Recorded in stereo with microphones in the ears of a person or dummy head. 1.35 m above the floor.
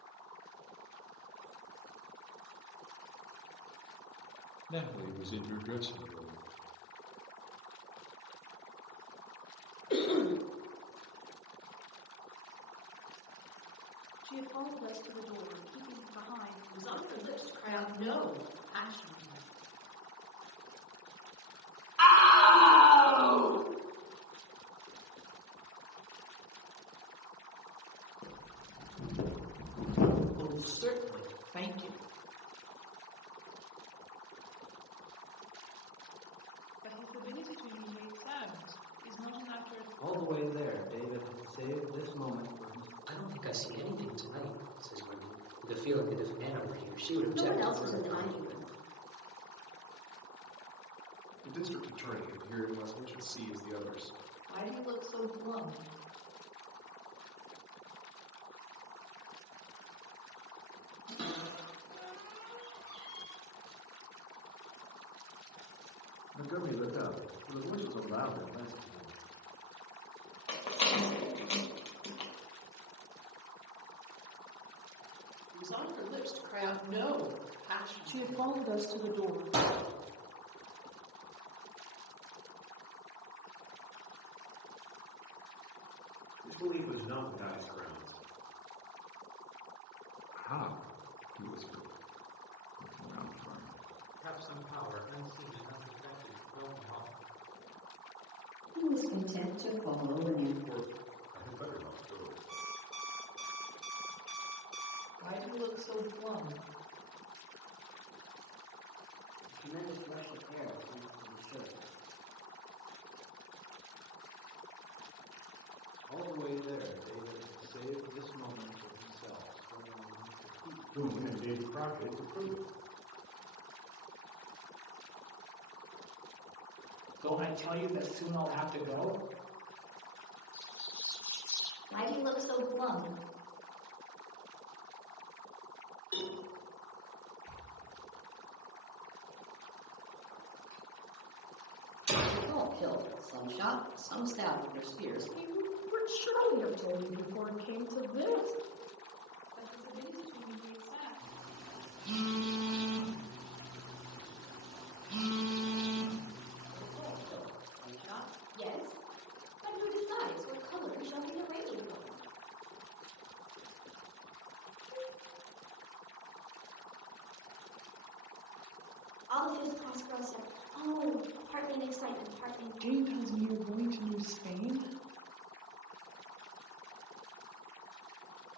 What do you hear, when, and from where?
4.7 s a man speaking: 25° left (ahead or behind), 0.6 m
9.9 s a cough: 30° left (ahead or behind), 0.7 m
14.2 s a woman speaking: 75° left (ahead or behind), 0.6 m
16.7 s a woman speaking: 65° left (ahead or behind), 0.9 m
22.0 s a scream: 10° right (ahead or behind), 2.0 m
28.2 s breathing: 45° left (ahead or behind), 0.5 m
30.4 s a woman speaking: 5° left (ahead or behind), 1.0 m
36.8 s a woman speaking: 45° left (ahead or behind), 0.6 m
40.0 s a man speaking: 30° left (ahead or behind), 0.8 m
43.1 s a man speaking: 55° right (ahead or behind), 1.0 m
47.3 s a woman speaking: 65° left (ahead or behind), 0.9 m
51.4 s a man speaking: centre (ahead or behind), 1.4 m
54.5 s a woman speaking: 75° left (ahead or behind), 1.3 m
61.1 s a cupboard door: 55° right (ahead or behind), 1.7 m
66.3 s a man speaking: 65° left (ahead or behind), 0.7 m
70.5 s a rattle: 35° left (ahead or behind), 0.6 m
75.5 s a woman speaking: 50° right (ahead or behind), 1.0 m
78.1 s a woman speaking: 25° right (ahead or behind), 0.6 m
79.5 s a gunshot: 30° right (ahead or behind), 1.2 m
86.4 s a man speaking: 10° left (ahead or behind), 1.6 m
90.3 s a man speaking: 55° left (ahead or behind), 0.5 m
94.2 s a man speaking: 45° left (ahead or behind), 0.7 m
98.8 s a woman speaking: 20° right (ahead or behind), 1.5 m
100.7 s a man speaking: 10° right (ahead or behind), 1.3 m
102.5 s an alarm clock: centre (ahead or behind), 1.4 m
105.2 s a woman speaking: 20° right (ahead or behind), 1.6 m
109.5 s a man speaking: 15° left (ahead or behind), 0.8 m
116.1 s a man speaking: 30° left (ahead or behind), 0.6 m
120.9 s a man speaking: 10° right (ahead or behind), 1.2 m
127.2 s a man speaking: 50° right (ahead or behind), 1.0 m
130.5 s a bird: 65° left (ahead or behind), 0.6 m
131.9 s a woman speaking: 70° left (ahead or behind), 1.1 m
136.1 s a cowbell: 20° left (ahead or behind), 1.4 m
137.5 s a door slam: 35° right (ahead or behind), 0.9 m
142.2 s a man speaking: 55° right (ahead or behind), 0.7 m
145.4 s a woman speaking: 80° left, 0.7 m
149.6 s a woman speaking: 30° left (ahead or behind), 1.2 m
151.2 s a phone buzzing: 30° right (ahead or behind), 1.8 m
156.7 s a man speaking: 10° left (ahead or behind), 1.8 m
158.6 s a woman speaking: 25° right (ahead or behind), 1.6 m
164.9 s a cowbell: 35° left (ahead or behind), 0.5 m
169.3 s a woman speaking: 45° right (ahead or behind), 1.3 m
172.8 s a woman speaking: 45° right (ahead or behind), 0.6 m